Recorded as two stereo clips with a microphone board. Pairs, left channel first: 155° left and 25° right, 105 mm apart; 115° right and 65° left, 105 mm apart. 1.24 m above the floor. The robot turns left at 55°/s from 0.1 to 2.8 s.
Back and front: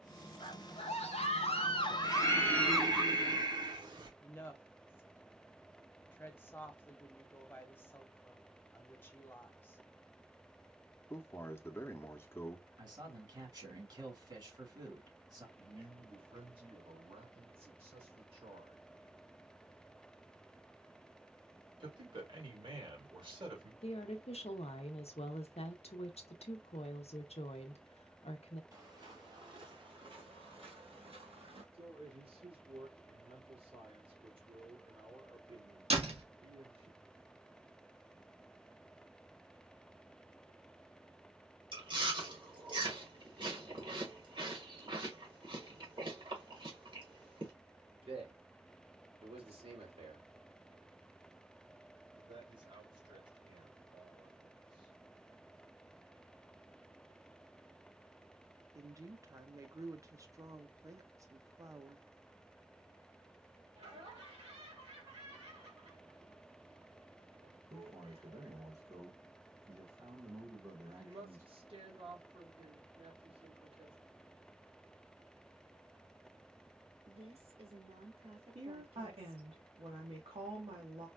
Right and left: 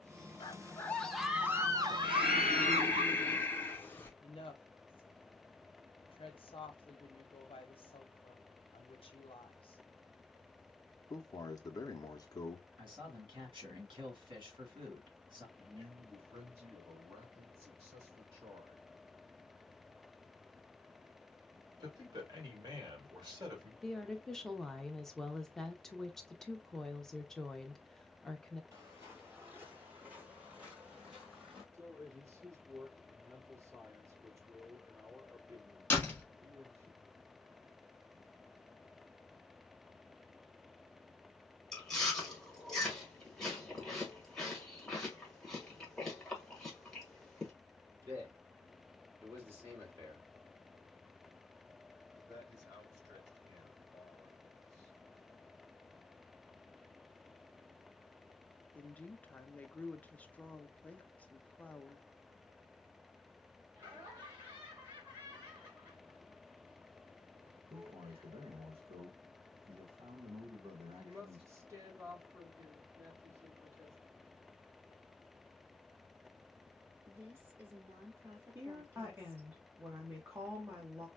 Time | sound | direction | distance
0.4 | a scream | 160° right | 0.8 m
2.0 | breathing | 5° right | 0.7 m
4.2 | a woman speaking | 135° right | 1.0 m
11.1 | a man speaking | 145° right | 0.7 m
12.8 | a man speaking | 25° left | 2 m
15.6 | a man speaking | 10° left | 2 m
21.8 | a man speaking | 20° left | 1.7 m
23.8 | a woman speaking | 160° left | 0.6 m
28.7 | footsteps | 20° left | 1.7 m
31.7 | a man speaking | 5° left | 1.7 m
35.9 | a door slam | 35° right | 1.4 m
41.7 | chewing | 30° right | 1.3 m
48.0 | a man speaking | 5° left | 2.5 m
52.1 | a man speaking | 15° left | 3 m
58.8 | a woman speaking | 45° right | 0.5 m
63.8 | laughter | straight ahead | 3 m
67.7 | a man speaking | 40° left | 1.2 m
71.0 | a woman speaking | 5° left | 1.8 m
77.0 | a woman speaking | straight ahead | 2 m
78.5 | a woman speaking | 5° left | 1.1 m